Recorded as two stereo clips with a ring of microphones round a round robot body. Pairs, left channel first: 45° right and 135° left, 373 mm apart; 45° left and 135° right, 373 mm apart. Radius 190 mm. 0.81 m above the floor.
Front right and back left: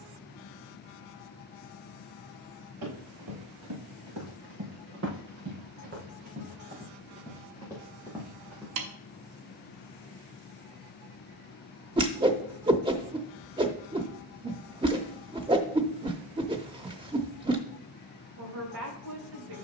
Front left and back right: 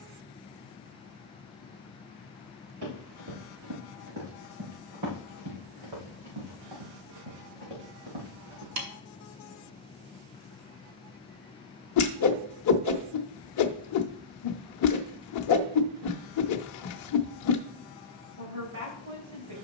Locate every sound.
2.8 s running footsteps: straight behind, 5 m; by 8.7 s 135° right, 3.5 m
8.8 s a snare drum: straight behind, 1.0 m
12.0 s a whoosh: 60° left, 0.6 m
18.4 s a woman speaking: 175° right, 3.5 m